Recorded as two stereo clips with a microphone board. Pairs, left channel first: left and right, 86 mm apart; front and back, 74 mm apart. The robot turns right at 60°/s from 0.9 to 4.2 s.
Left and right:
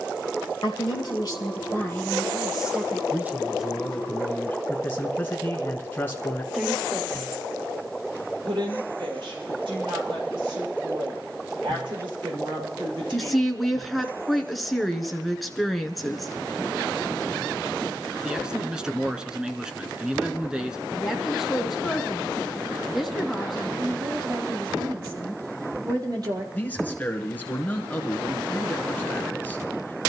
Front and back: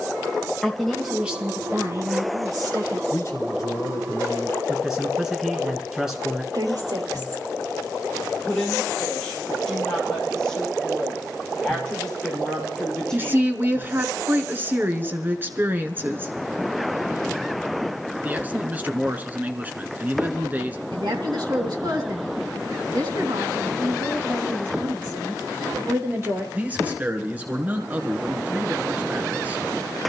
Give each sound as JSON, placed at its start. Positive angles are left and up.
{"t": 0.6, "sound": "a woman speaking", "azimuth_deg": 85, "distance_m": 2.5}
{"t": 3.1, "sound": "a man speaking", "azimuth_deg": -40, "distance_m": 1.6}
{"t": 4.7, "sound": "a man speaking", "azimuth_deg": 105, "distance_m": 1.2}
{"t": 6.5, "sound": "a woman speaking", "azimuth_deg": -175, "distance_m": 3.0}
{"t": 8.4, "sound": "a woman speaking", "azimuth_deg": -80, "distance_m": 7.0}
{"t": 13.1, "sound": "a woman speaking", "azimuth_deg": 180, "distance_m": 1.4}
{"t": 18.2, "sound": "a man speaking", "azimuth_deg": -160, "distance_m": 1.2}
{"t": 20.9, "sound": "a woman speaking", "azimuth_deg": -175, "distance_m": 3.5}
{"t": 23.8, "sound": "a woman speaking", "azimuth_deg": -125, "distance_m": 4.0}
{"t": 26.5, "sound": "a man speaking", "azimuth_deg": 135, "distance_m": 1.5}